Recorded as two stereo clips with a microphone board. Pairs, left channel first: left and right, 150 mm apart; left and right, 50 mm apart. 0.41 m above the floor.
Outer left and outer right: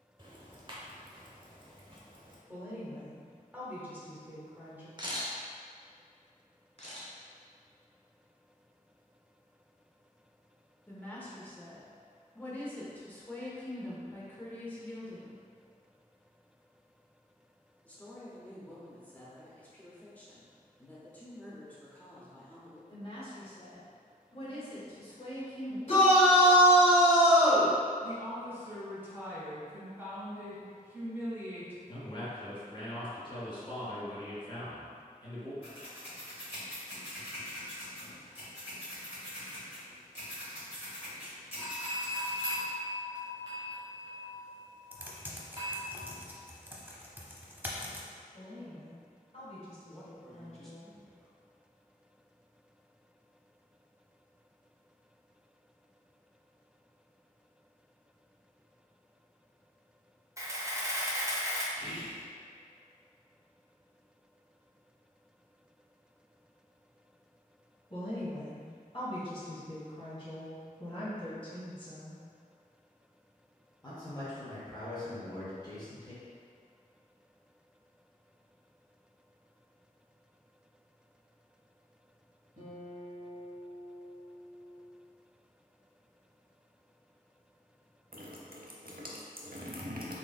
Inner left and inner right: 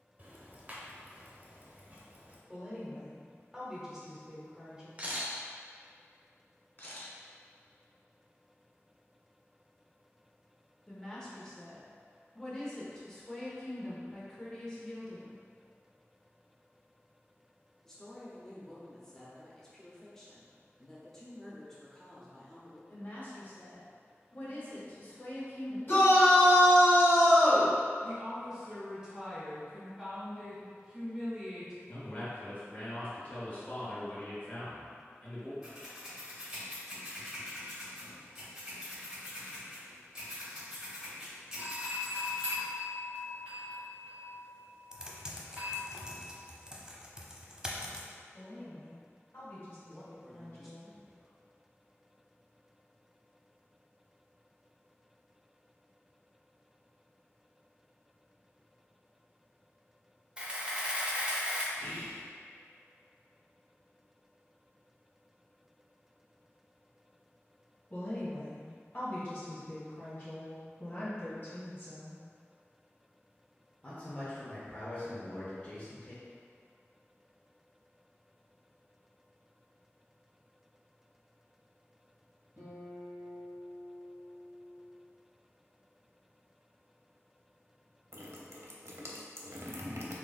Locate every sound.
0.2 s ticking: 35° right (ahead or behind), 0.7 m
2.5 s a woman speaking: 10° right (ahead or behind), 1.1 m
5.0 s a camera shutter: 30° right (ahead or behind), 0.7 m
6.8 s a camera shutter: 45° left (ahead or behind), 0.9 m
10.9 s a woman speaking: 10° left (ahead or behind), 0.8 m
17.8 s a woman speaking: 10° left (ahead or behind), 0.8 m
22.9 s a woman speaking: 40° left (ahead or behind), 1.4 m
25.9 s a shout: 50° left (ahead or behind), 1.9 m
28.0 s a woman speaking: 15° right (ahead or behind), 1.3 m
31.9 s a man speaking: 35° left (ahead or behind), 1.3 m
35.6 s scissors: 20° right (ahead or behind), 2.0 m
41.6 s a doorbell: 25° right (ahead or behind), 1.9 m
44.9 s typing on a keyboard: 15° right (ahead or behind), 0.5 m
48.3 s a woman speaking: 50° left (ahead or behind), 1.8 m
49.9 s a man speaking: centre (ahead or behind), 0.8 m
60.4 s a camera shutter: 20° right (ahead or behind), 0.6 m
61.8 s whispering: 45° left (ahead or behind), 1.1 m
67.9 s a woman speaking: 40° left (ahead or behind), 1.9 m
73.8 s a man speaking: 25° left (ahead or behind), 0.9 m
82.6 s a guitar: 55° right (ahead or behind), 1.9 m
88.1 s dripping: 75° right (ahead or behind), 0.6 m